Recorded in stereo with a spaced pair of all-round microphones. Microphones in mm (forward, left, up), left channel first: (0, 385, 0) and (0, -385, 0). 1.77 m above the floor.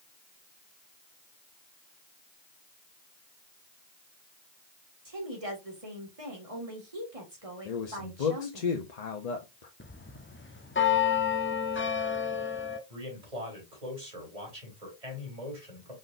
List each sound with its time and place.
5.0 s a woman speaking: 45° right (ahead or behind), 2 m
7.7 s a man speaking: 55° left (ahead or behind), 0.8 m
9.8 s a bell: 15° left (ahead or behind), 0.6 m
12.9 s a man speaking: 55° right (ahead or behind), 2.5 m